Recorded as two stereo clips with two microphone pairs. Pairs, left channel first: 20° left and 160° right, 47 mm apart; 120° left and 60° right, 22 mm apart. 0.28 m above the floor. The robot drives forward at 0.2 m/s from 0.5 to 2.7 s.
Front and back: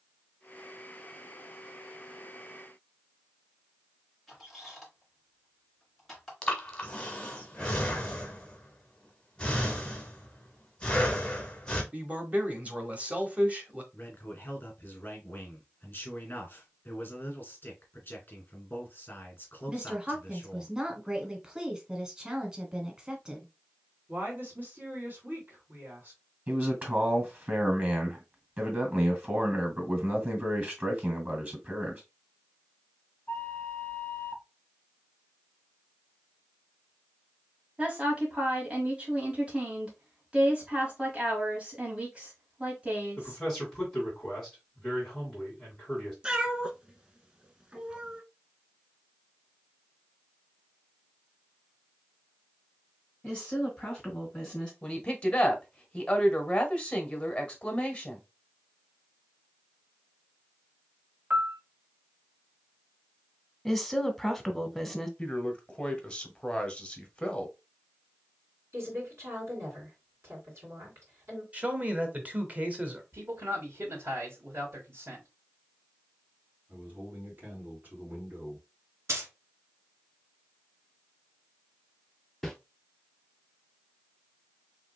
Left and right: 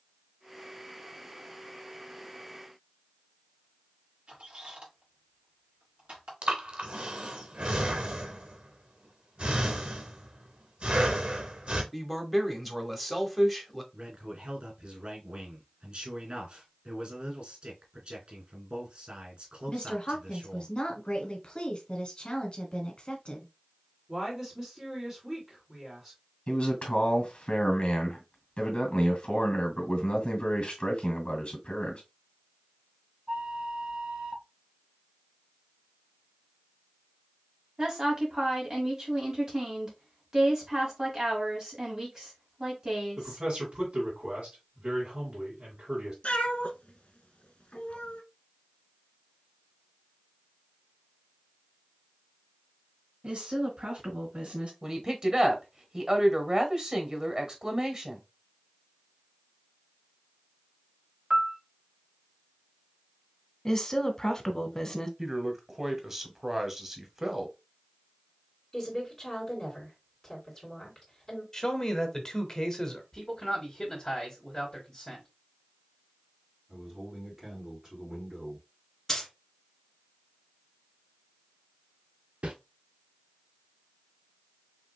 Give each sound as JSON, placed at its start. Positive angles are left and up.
{"t": 4.3, "sound": "a squeak", "azimuth_deg": -70, "distance_m": 3.0}
{"t": 6.4, "sound": "breathing", "azimuth_deg": -50, "distance_m": 1.3}
{"t": 11.9, "sound": "a man speaking", "azimuth_deg": -140, "distance_m": 1.2}
{"t": 13.9, "sound": "a man speaking", "azimuth_deg": -30, "distance_m": 2.5}
{"t": 19.7, "sound": "a woman speaking", "azimuth_deg": 135, "distance_m": 1.4}
{"t": 24.1, "sound": "a woman speaking", "azimuth_deg": -125, "distance_m": 2.5}
{"t": 26.5, "sound": "a man speaking", "azimuth_deg": 155, "distance_m": 2.5}
{"t": 33.3, "sound": "a flute", "azimuth_deg": -35, "distance_m": 2.5}
{"t": 37.8, "sound": "a woman speaking", "azimuth_deg": -105, "distance_m": 2.0}
{"t": 43.2, "sound": "a man speaking", "azimuth_deg": -60, "distance_m": 3.0}
{"t": 46.2, "sound": "a cat meowing", "azimuth_deg": 135, "distance_m": 1.4}
{"t": 53.2, "sound": "a woman speaking", "azimuth_deg": -55, "distance_m": 3.0}
{"t": 54.8, "sound": "a woman speaking", "azimuth_deg": -40, "distance_m": 1.1}
{"t": 61.3, "sound": "a piano", "azimuth_deg": -115, "distance_m": 0.6}
{"t": 63.6, "sound": "a woman speaking", "azimuth_deg": 105, "distance_m": 0.9}
{"t": 65.2, "sound": "a man speaking", "azimuth_deg": -15, "distance_m": 1.0}
{"t": 68.7, "sound": "a woman speaking", "azimuth_deg": -160, "distance_m": 3.0}
{"t": 71.5, "sound": "a man speaking", "azimuth_deg": 170, "distance_m": 1.2}
{"t": 73.1, "sound": "a man speaking", "azimuth_deg": -175, "distance_m": 2.5}
{"t": 76.7, "sound": "a man speaking", "azimuth_deg": -120, "distance_m": 2.5}
{"t": 79.1, "sound": "a dropped coin", "azimuth_deg": -165, "distance_m": 1.5}
{"t": 82.4, "sound": "a whoosh", "azimuth_deg": -65, "distance_m": 0.9}